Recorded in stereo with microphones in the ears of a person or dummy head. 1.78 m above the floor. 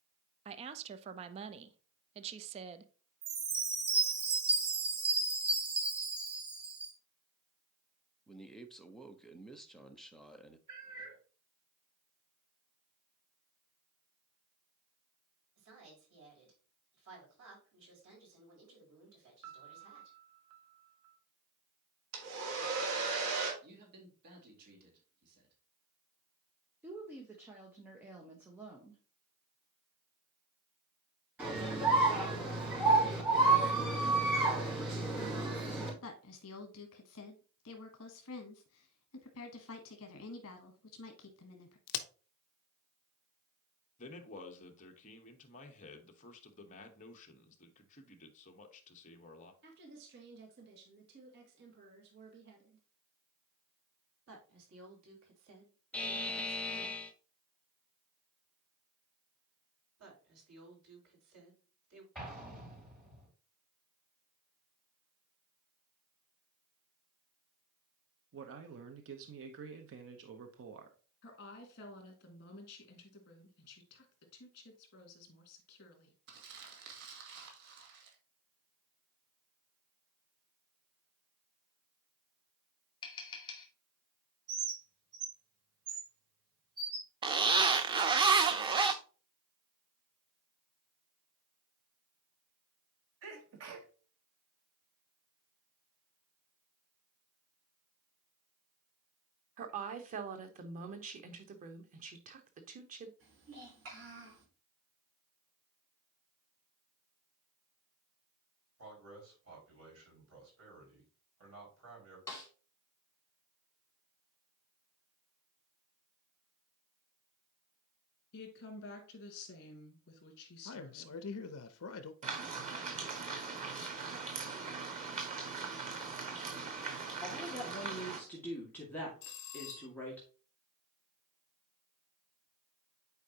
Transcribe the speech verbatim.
I asked her for my money, and she said, When the apes awoke and missed John Shaw and Besides, he added, at five o'clock, Monsieur Stangerson went into the room to fetch his daughter's hat. You have been badly treated, he said. Who will leave the child and her ailments alone? But, as the old Duke had said, they were close friends, and prepared to fight together any battle which might keep them in their... Then it was that there came into my head the first of the mad notions that contributed so much to save our lives. After this strange exhibition, the two ex-emperors were beheaded. But, as the old Duke had said... But, as the old Duke had said, they... What I learned gives me a great advantage over Pilar. Her eye fell on it the moment she entered the room, and she tucked the two chips roses more securely. Her eye fell on it the moment she entered the room, and she tucked the two chips. Progress, population, prosperity are not primary. He had come back to the same with which he started. I'm sorry to hear that, for I don't... All that one needs to do to that is to write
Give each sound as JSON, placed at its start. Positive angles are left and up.
{"t": 0.5, "sound": "a woman speaking", "side_deg": -30, "distance_m": 0.6}
{"t": 3.2, "sound": "a chime", "side_deg": -5, "distance_m": 1.7}
{"t": 8.3, "sound": "a man speaking", "side_deg": 5, "distance_m": 0.9}
{"t": 10.7, "sound": "a cat meowing", "side_deg": -25, "distance_m": 1.8}
{"t": 15.6, "sound": "a woman speaking", "side_deg": -85, "distance_m": 5.0}
{"t": 19.4, "sound": "a piano", "side_deg": -80, "distance_m": 0.8}
{"t": 22.1, "sound": "a hair dryer", "side_deg": -80, "distance_m": 2.0}
{"t": 23.6, "sound": "a man speaking", "side_deg": -55, "distance_m": 3.5}
{"t": 26.8, "sound": "a woman speaking", "side_deg": -10, "distance_m": 1.2}
{"t": 31.4, "sound": "a scream", "side_deg": -10, "distance_m": 3.0}
{"t": 36.0, "sound": "a woman speaking", "side_deg": 75, "distance_m": 1.1}
{"t": 41.9, "sound": "a crack", "side_deg": 60, "distance_m": 0.6}
{"t": 44.0, "sound": "a man speaking", "side_deg": 40, "distance_m": 1.1}
{"t": 49.6, "sound": "a woman speaking", "side_deg": -60, "distance_m": 2.0}
{"t": 54.3, "sound": "a woman speaking", "side_deg": -75, "distance_m": 3.0}
{"t": 55.9, "sound": "a buzzer", "side_deg": 5, "distance_m": 0.6}
{"t": 60.0, "sound": "a woman speaking", "side_deg": -85, "distance_m": 5.5}
{"t": 62.1, "sound": "an explosion", "side_deg": 0, "distance_m": 4.5}
{"t": 68.3, "sound": "a man speaking", "side_deg": -65, "distance_m": 0.9}
{"t": 71.2, "sound": "a woman speaking", "side_deg": 60, "distance_m": 2.5}
{"t": 76.3, "sound": "crumpling", "side_deg": -60, "distance_m": 1.7}
{"t": 83.0, "sound": "tapping", "side_deg": 30, "distance_m": 1.5}
{"t": 84.5, "sound": "a bird", "side_deg": -70, "distance_m": 3.5}
{"t": 87.2, "sound": "a zipper", "side_deg": -25, "distance_m": 0.5}
{"t": 93.2, "sound": "a sneeze", "side_deg": -75, "distance_m": 1.3}
{"t": 99.6, "sound": "a woman speaking", "side_deg": -45, "distance_m": 0.9}
{"t": 103.2, "sound": "a child speaking", "side_deg": -75, "distance_m": 3.5}
{"t": 108.8, "sound": "a man speaking", "side_deg": -85, "distance_m": 5.5}
{"t": 112.3, "sound": "a snare drum", "side_deg": 20, "distance_m": 3.5}
{"t": 118.3, "sound": "a woman speaking", "side_deg": 60, "distance_m": 2.5}
{"t": 120.7, "sound": "a man speaking", "side_deg": 80, "distance_m": 0.7}
{"t": 122.2, "sound": "frying", "side_deg": -40, "distance_m": 1.1}
{"t": 127.2, "sound": "a woman speaking", "side_deg": 10, "distance_m": 2.0}
{"t": 129.2, "sound": "a bell", "side_deg": 65, "distance_m": 0.9}